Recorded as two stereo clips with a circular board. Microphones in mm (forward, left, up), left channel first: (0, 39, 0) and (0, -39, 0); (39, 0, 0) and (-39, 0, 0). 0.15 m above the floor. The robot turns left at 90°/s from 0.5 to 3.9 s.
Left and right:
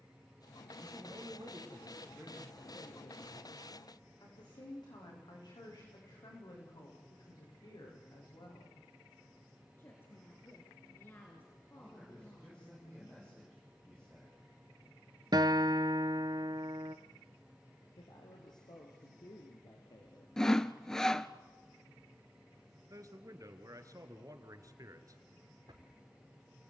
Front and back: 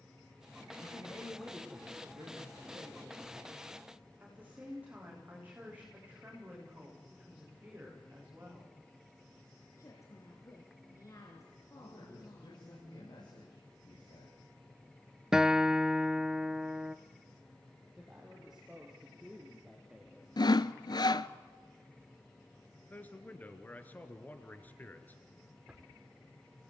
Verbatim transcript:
At the same time, I cherish a trembling hope because of fear as well. Father, you're sending me a message, he said. If I were disposed to do by favors. There's the window where I saw the wandering spirits.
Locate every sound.
0.8 s a man speaking: 30° right, 6 m; by 3.6 s 80° left, 6 m
4.2 s a woman speaking: 110° left, 9.5 m
9.8 s a woman speaking: 35° left, 3 m
11.8 s a man speaking: 15° left, 8.5 m
15.3 s a guitar: 100° right, 0.8 m
18.0 s a man speaking: 95° left, 3.5 m
20.4 s sawing: 5° left, 0.7 m
22.9 s a man speaking: 65° right, 2.5 m
25.7 s a drawer: 105° right, 5 m